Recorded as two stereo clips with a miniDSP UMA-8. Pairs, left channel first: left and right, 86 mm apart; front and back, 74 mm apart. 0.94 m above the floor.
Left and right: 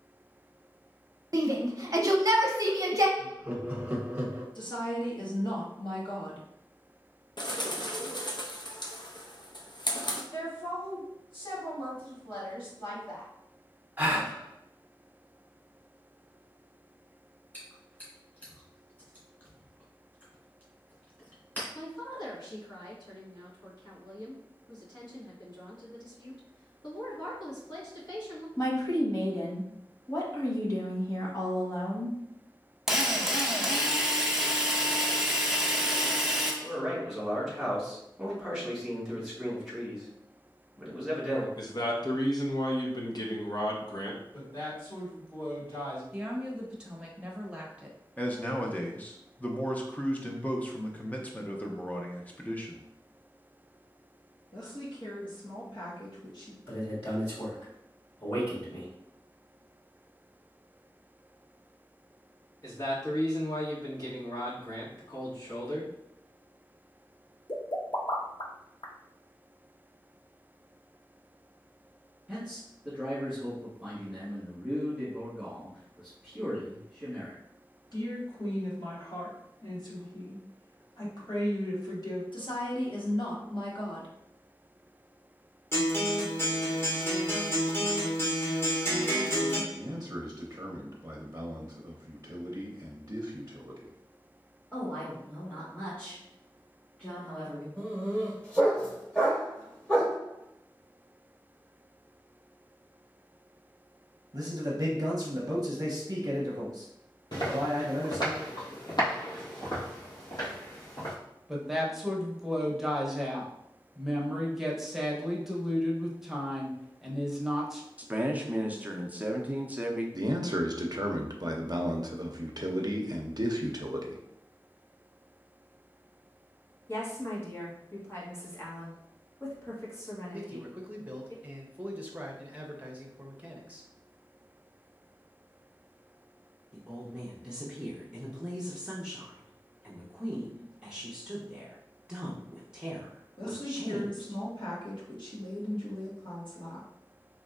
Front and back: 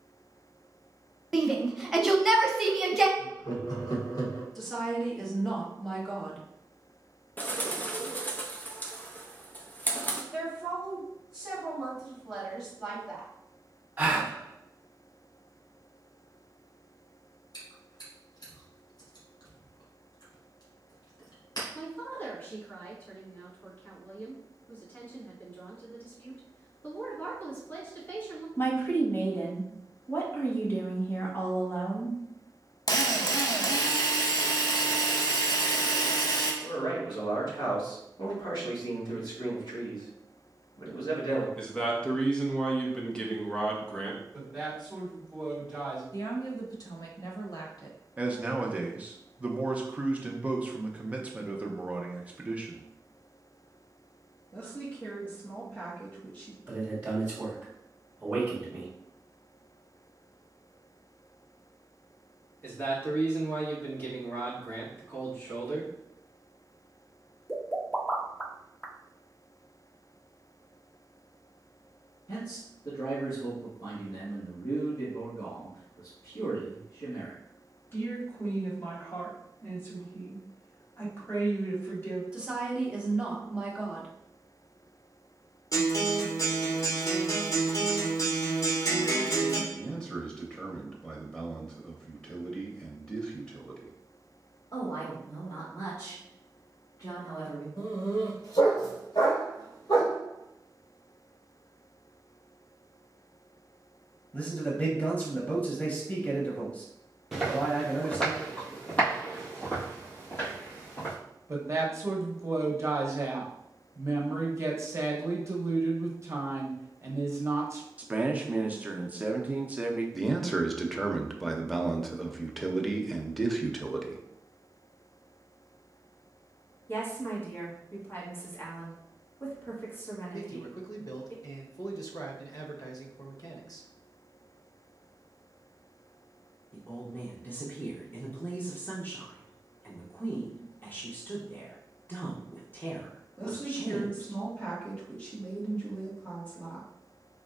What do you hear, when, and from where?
1.3 s a shout: 95° right, 0.8 m
3.2 s laughter: 15° right, 0.9 m
4.5 s a woman speaking: 85° left, 1.3 m
7.4 s a bird: 65° left, 0.6 m
10.3 s a woman speaking: 95° left, 2 m
14.0 s a gasp: 135° right, 0.8 m
17.5 s chewing: 20° left, 2 m
21.8 s a woman speaking: 65° left, 1.8 m
28.6 s a woman speaking: 55° left, 1.1 m
32.9 s a drill: 10° right, 0.6 m
36.6 s a man speaking: straight ahead, 2 m
41.6 s a man speaking: 75° left, 0.9 m
44.3 s a woman speaking: 100° left, 2 m
46.1 s a woman speaking: 10° right, 1.0 m
48.2 s a man speaking: 135° left, 0.6 m
54.5 s a woman speaking: 65° left, 1.1 m
56.7 s a man speaking: 105° left, 1.7 m
62.6 s a man speaking: 60° left, 2 m
67.5 s a pop: 80° left, 0.6 m
72.3 s a man speaking: 5° right, 1.9 m
77.9 s a woman speaking: 60° left, 1.8 m
82.3 s a woman speaking: 105° left, 1.1 m
85.7 s a guitar: 30° left, 1.1 m
89.7 s a man speaking: 80° right, 0.7 m
94.7 s a woman speaking: 20° left, 1.8 m
97.8 s a dog barking: 15° left, 1.5 m
104.3 s a man speaking: 60° right, 0.8 m
107.3 s footsteps: 95° left, 1.5 m; by 111.2 s 55° left, 3 m
111.5 s a woman speaking: 175° right, 0.8 m
118.0 s a man speaking: 135° right, 0.5 m
120.1 s a man speaking: 90° right, 0.6 m
126.9 s a woman speaking: 45° left, 1.0 m
130.3 s a man speaking: 20° right, 0.8 m
136.7 s a woman speaking: 20° right, 0.8 m
143.4 s a woman speaking: 70° left, 1.5 m